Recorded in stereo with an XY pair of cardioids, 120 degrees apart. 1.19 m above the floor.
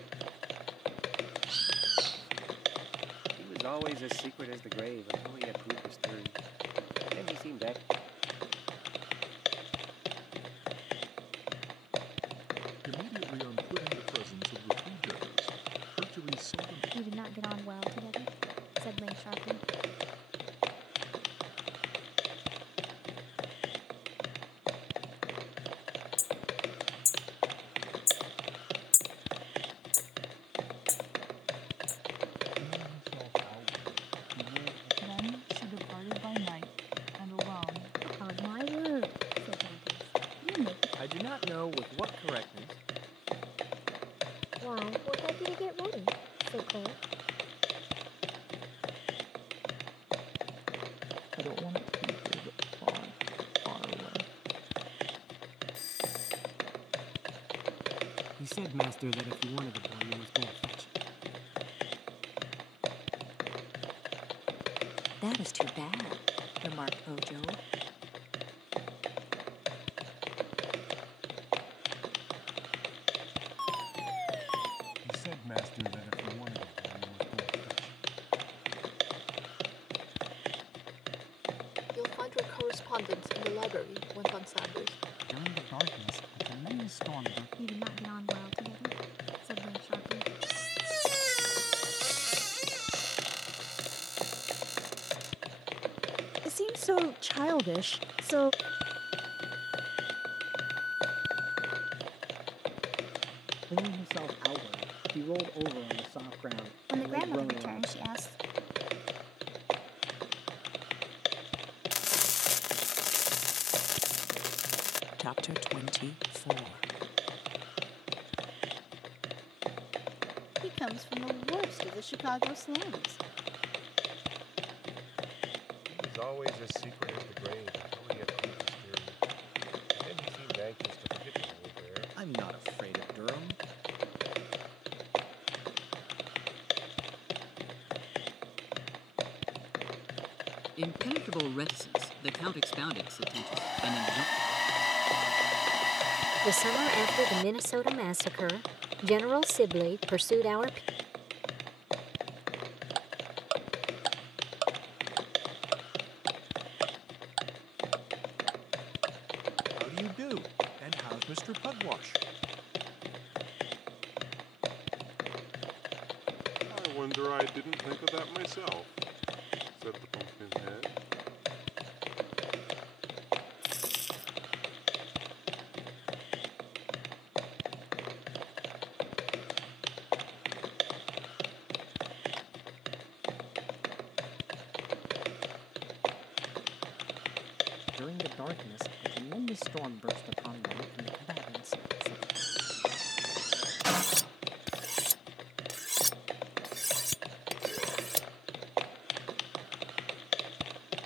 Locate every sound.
1.5 s a bird: 25° right
3.4 s a man speaking: 40° right
12.9 s a man speaking: 45° right
16.9 s a woman speaking: 35° right
26.2 s hammering: 45° left
32.6 s a man speaking: 65° right
35.0 s a woman speaking: 30° right
38.0 s a woman speaking: 35° right
41.0 s a man speaking: 30° right
44.6 s a woman speaking: 10° left
51.4 s a woman speaking: 25° right
55.7 s a doorbell: 65° left
58.4 s a man speaking: 10° right
65.2 s a woman speaking: 15° left
73.6 s a fire alarm: straight ahead
75.0 s a man speaking: straight ahead
82.0 s a woman speaking: 30° left
85.2 s a man speaking: 50° left
87.6 s a woman speaking: 5° right
90.4 s a squeak: 5° right
96.5 s a woman speaking: 15° right
98.6 s a flute: 15° left
103.7 s a man speaking: 25° right
106.9 s a woman speaking: 20° right
111.9 s frying: 45° left
115.1 s a woman speaking: 60° left
120.6 s a woman speaking: 10° left
125.9 s a man speaking: 20° right
132.2 s a man speaking: 65° right
140.8 s a man speaking: 5° left
143.2 s a hair dryer: 15° left
146.4 s a woman speaking: 35° right
152.9 s ticking: 60° right
159.8 s a man speaking: 50° right
166.7 s a man speaking: 55° right
173.6 s a dropped coin: 10° left
182.4 s a clap: 15° left
187.9 s a man speaking: 15° left
192.3 s a door slam: 5° right
193.8 s cutlery clinking: straight ahead